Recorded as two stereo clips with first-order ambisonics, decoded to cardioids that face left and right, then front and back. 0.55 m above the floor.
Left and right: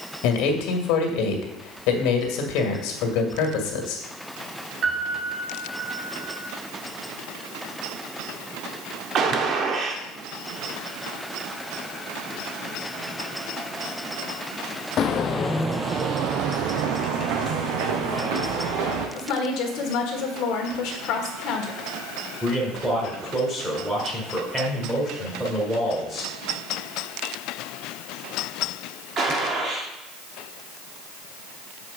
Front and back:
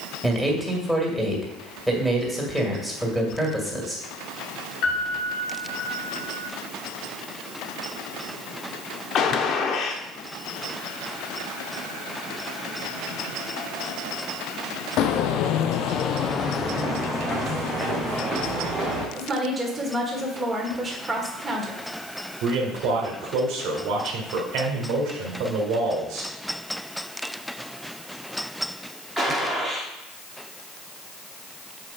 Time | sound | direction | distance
0.2 | a man speaking | 95° left | 2 m
4.8 | a piano | 35° right | 3.5 m
9.2 | a gunshot | 45° right | 0.9 m
15.0 | footsteps | 35° left | 1.1 m
19.1 | a woman speaking | 110° left | 1.6 m
22.4 | a man speaking | 170° right | 1.6 m
29.2 | a gunshot | 100° right | 1.5 m